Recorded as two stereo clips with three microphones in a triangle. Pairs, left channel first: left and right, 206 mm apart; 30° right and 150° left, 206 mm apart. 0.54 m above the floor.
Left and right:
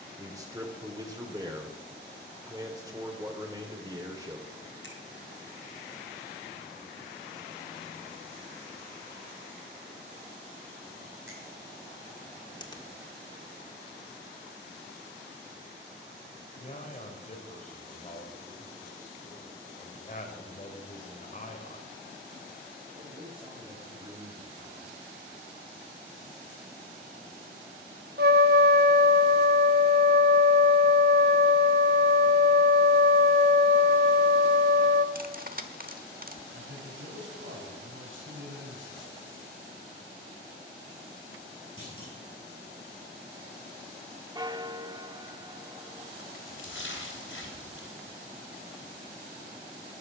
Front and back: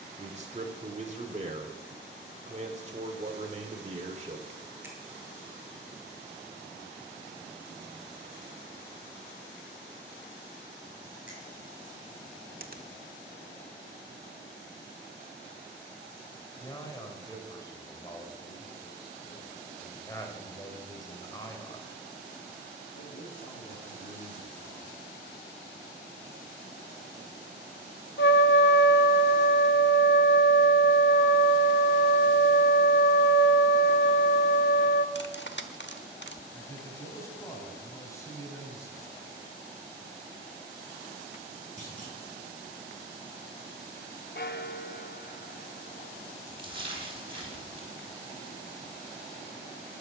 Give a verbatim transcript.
being stripped to whisker bare, glanced toward what remained of the airship. The ion differs from the molecule in atom than it is in ion. It is almost reason.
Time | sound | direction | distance
0.2 | a man speaking | 160° right | 1.5 m
4.8 | a finger snap | 70° left | 3 m
11.3 | a finger snap | 80° right | 7 m
12.6 | a finger snap | 150° left | 1.4 m
16.6 | a man speaking | 40° left | 3 m
22.9 | a man speaking | 25° right | 3 m
28.2 | a trumpet | 55° right | 0.8 m
35.1 | cutlery clinking | 50° right | 1.1 m
36.5 | a man speaking | 105° right | 3 m
41.8 | a clunk | 25° left | 6.5 m
44.4 | a bell | 20° right | 0.6 m
46.5 | a splash | 85° left | 3 m